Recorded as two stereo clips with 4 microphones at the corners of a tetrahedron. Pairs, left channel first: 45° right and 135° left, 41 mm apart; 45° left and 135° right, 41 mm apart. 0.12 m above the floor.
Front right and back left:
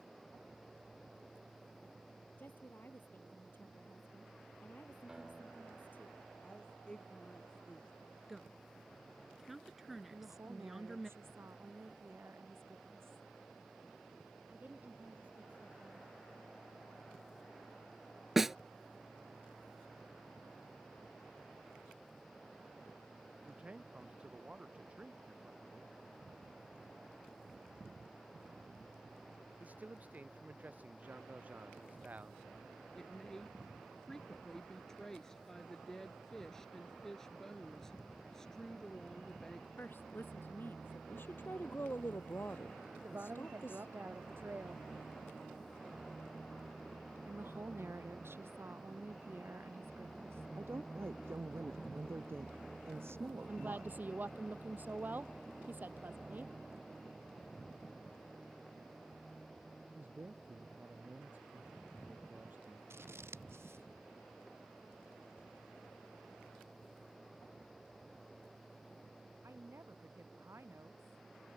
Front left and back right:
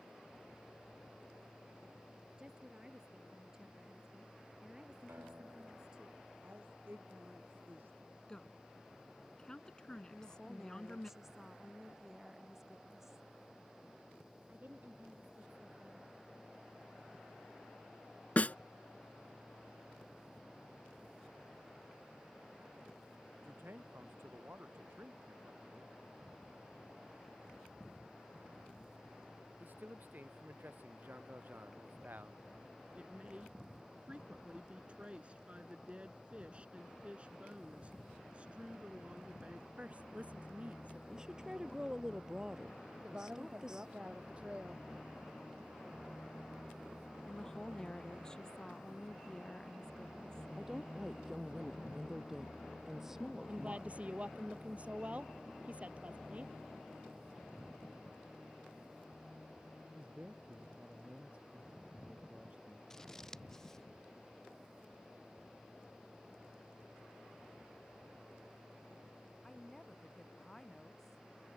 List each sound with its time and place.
2.4 s a woman speaking: 70° right
5.1 s a guitar: 155° right
6.4 s a woman speaking: 110° right
8.3 s a woman speaking: 60° left
10.1 s a woman speaking: 140° left
14.5 s a woman speaking: 175° right
18.4 s a snare drum: 55° left
23.4 s a man speaking: 160° right
29.6 s a man speaking: 175° right
33.0 s a woman speaking: 115° right
39.8 s a woman speaking: 80° right
41.1 s a woman speaking: 65° right
43.0 s a woman speaking: 165° left
47.2 s a woman speaking: 115° left
50.6 s a woman speaking: 145° left
53.5 s a woman speaking: 175° left
60.0 s a man speaking: 170° left
62.9 s scissors: 120° left
69.4 s a woman speaking: 125° left